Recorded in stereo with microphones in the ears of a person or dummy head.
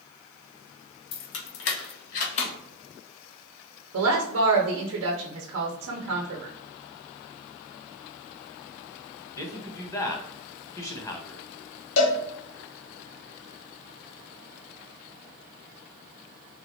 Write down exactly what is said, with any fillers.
The last bar of the introduction has caused some controversy. If you could do that, you should have her.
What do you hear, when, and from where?
1.1 s keys jangling: 70° left (ahead or behind), 1.2 m; by 2.5 s 35° left (ahead or behind), 0.9 m
3.9 s a woman speaking: 70° right (ahead or behind), 0.8 m
9.4 s a man speaking: 20° left (ahead or behind), 0.8 m
12.0 s a cowbell: 75° left (ahead or behind), 1.1 m